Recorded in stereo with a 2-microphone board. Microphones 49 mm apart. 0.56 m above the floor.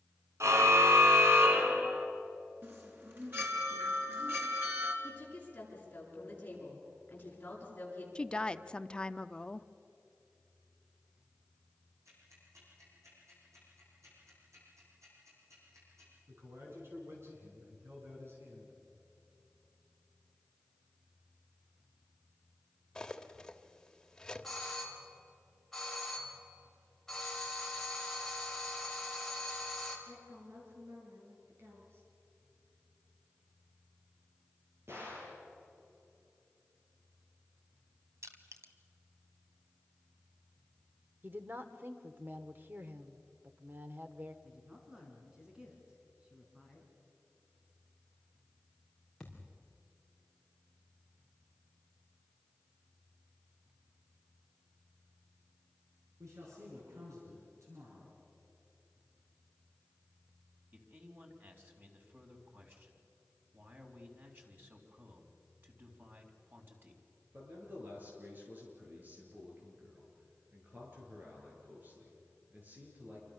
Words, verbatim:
He suddenly looked very calm. He took his stethoscope from the table, and he felt as though he had. She died some time ago. The coadjutor went to him and held out his hand. Ecco Mokumano, the ghost. He did not think that the man would hear him, but the man had very... I did not learn. It is a gift, she replied. We shall see what comes of it tomorrow. If anyone asks me the further question, why are we naturally so prone to divide quantity? But nevertheless, Grace was a pretty, simple-looking girl, and clung to her ally closely, and seemed to like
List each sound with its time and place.
0.4 s a car horn: 80° right, 2 m; by 2.1 s 40° right (ahead or behind), 3.5 m
2.6 s a chime: 45° right (ahead or behind), 4 m
5.0 s a woman speaking: 35° left (ahead or behind), 8 m
8.2 s a woman speaking: 20° left (ahead or behind), 0.6 m
12.1 s ticking: 80° right, 10 m
16.3 s a man speaking: 55° right (ahead or behind), 7.5 m
22.9 s cutlery clinking: 15° left (ahead or behind), 1.2 m
24.4 s a doorbell: 5° left (ahead or behind), 4 m
30.1 s a woman speaking: 60° right (ahead or behind), 8.5 m
34.9 s a gunshot: 55° right (ahead or behind), 9.5 m
38.2 s crushing: 75° right (ahead or behind), 1.5 m
41.2 s a woman speaking: 40° right (ahead or behind), 1.6 m
44.4 s a woman speaking: 15° right (ahead or behind), 5 m
49.2 s a thud: 15° left (ahead or behind), 4 m
56.2 s a man speaking: 85° right, 7 m
60.7 s a man speaking: 45° right (ahead or behind), 4 m
67.3 s a man speaking: 40° right (ahead or behind), 8 m